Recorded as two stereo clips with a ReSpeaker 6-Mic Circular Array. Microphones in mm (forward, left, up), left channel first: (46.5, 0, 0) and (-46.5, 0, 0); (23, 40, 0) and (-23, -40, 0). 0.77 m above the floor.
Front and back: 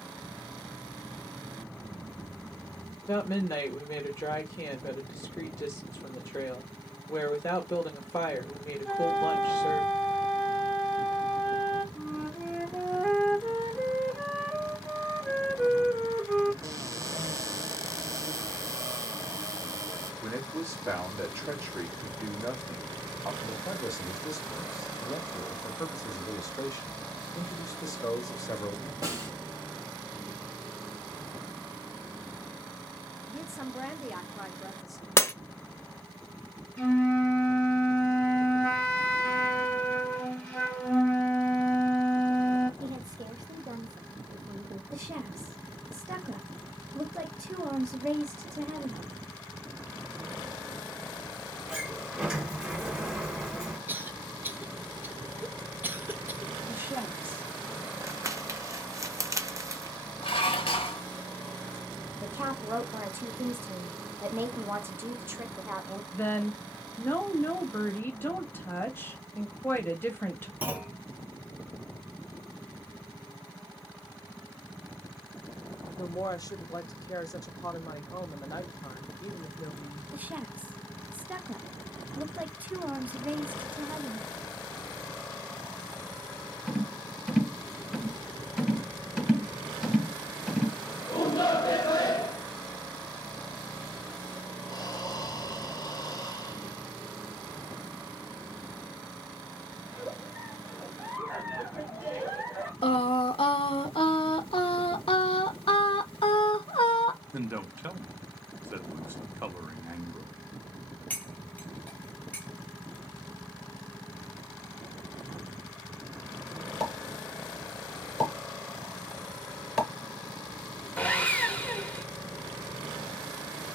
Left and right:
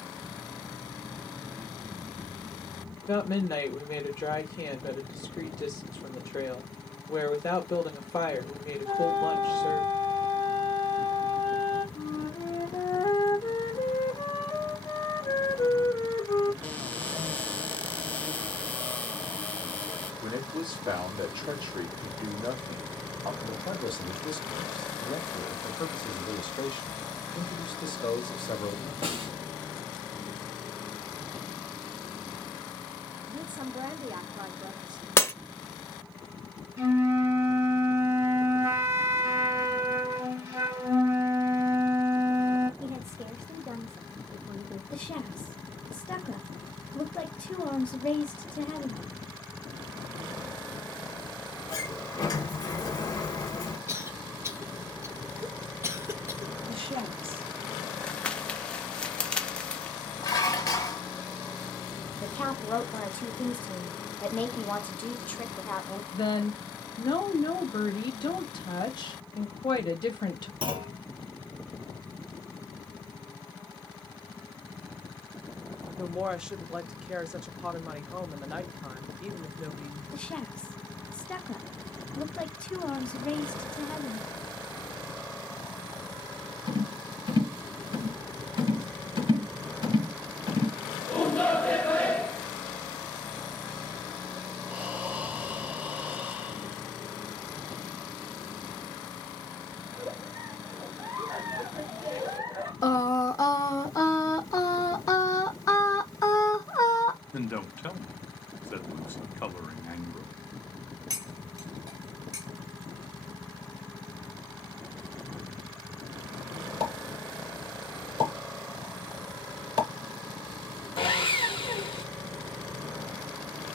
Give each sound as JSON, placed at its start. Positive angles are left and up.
{"t": 0.2, "sound": "footsteps", "azimuth_deg": -120, "distance_m": 1.7}
{"t": 3.1, "sound": "a woman speaking", "azimuth_deg": 40, "distance_m": 1.2}
{"t": 8.8, "sound": "a flute", "azimuth_deg": -90, "distance_m": 1.1}
{"t": 11.9, "sound": "a flute", "azimuth_deg": 95, "distance_m": 0.9}
{"t": 16.6, "sound": "a cupboard door", "azimuth_deg": 130, "distance_m": 0.5}
{"t": 20.2, "sound": "a man speaking", "azimuth_deg": -130, "distance_m": 1.9}
{"t": 23.4, "sound": "a man speaking", "azimuth_deg": 45, "distance_m": 1.0}
{"t": 29.0, "sound": "a snare drum", "azimuth_deg": -130, "distance_m": 1.7}
{"t": 33.3, "sound": "a woman speaking", "azimuth_deg": -90, "distance_m": 1.0}
{"t": 35.2, "sound": "breaking glass", "azimuth_deg": 30, "distance_m": 0.5}
{"t": 36.8, "sound": "a flute", "azimuth_deg": -75, "distance_m": 1.4}
{"t": 42.8, "sound": "a woman speaking", "azimuth_deg": -165, "distance_m": 0.9}
{"t": 44.9, "sound": "a woman speaking", "azimuth_deg": 125, "distance_m": 1.0}
{"t": 51.7, "sound": "a sliding door", "azimuth_deg": 100, "distance_m": 1.1}
{"t": 53.9, "sound": "a cough", "azimuth_deg": -135, "distance_m": 0.6}
{"t": 56.7, "sound": "a woman speaking", "azimuth_deg": -110, "distance_m": 1.3}
{"t": 58.0, "sound": "crumpling", "azimuth_deg": 135, "distance_m": 0.7}
{"t": 60.2, "sound": "dishes clattering", "azimuth_deg": 10, "distance_m": 0.8}
{"t": 62.2, "sound": "a woman speaking", "azimuth_deg": 125, "distance_m": 1.0}
{"t": 66.1, "sound": "a woman speaking", "azimuth_deg": 60, "distance_m": 1.1}
{"t": 70.6, "sound": "a clunk", "azimuth_deg": -110, "distance_m": 1.2}
{"t": 76.0, "sound": "a woman speaking", "azimuth_deg": -40, "distance_m": 0.6}
{"t": 80.1, "sound": "a woman speaking", "azimuth_deg": 125, "distance_m": 0.6}
{"t": 86.7, "sound": "a rattle", "azimuth_deg": -95, "distance_m": 2.0}
{"t": 91.1, "sound": "a shout", "azimuth_deg": -5, "distance_m": 0.6}
{"t": 94.7, "sound": "breathing", "azimuth_deg": -45, "distance_m": 0.8}
{"t": 99.8, "sound": "a giggle", "azimuth_deg": -125, "distance_m": 1.4}
{"t": 102.8, "sound": "singing", "azimuth_deg": 10, "distance_m": 0.7}
{"t": 107.3, "sound": "a man speaking", "azimuth_deg": 120, "distance_m": 0.7}
{"t": 111.1, "sound": "cutlery clinking", "azimuth_deg": -70, "distance_m": 0.7}
{"t": 116.8, "sound": "a pop", "azimuth_deg": -90, "distance_m": 2.0}
{"t": 121.0, "sound": "sawing", "azimuth_deg": 75, "distance_m": 0.7}